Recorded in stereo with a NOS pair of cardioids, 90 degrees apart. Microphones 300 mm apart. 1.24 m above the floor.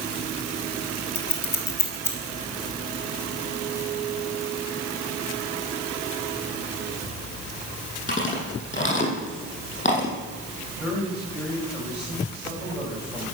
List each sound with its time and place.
1.1 s scissors: 10° left, 5 m
8.1 s chewing: 25° left, 8.5 m
10.8 s a man speaking: 5° right, 7 m